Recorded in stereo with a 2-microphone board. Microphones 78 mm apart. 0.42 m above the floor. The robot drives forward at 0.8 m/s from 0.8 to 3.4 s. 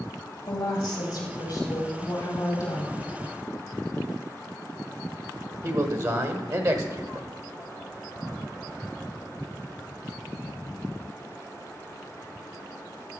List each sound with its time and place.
0.5 s a woman speaking: 60° left (ahead or behind), 2.5 m; by 3.0 s 40° left (ahead or behind), 3.5 m
5.6 s a man speaking: 50° right (ahead or behind), 1.3 m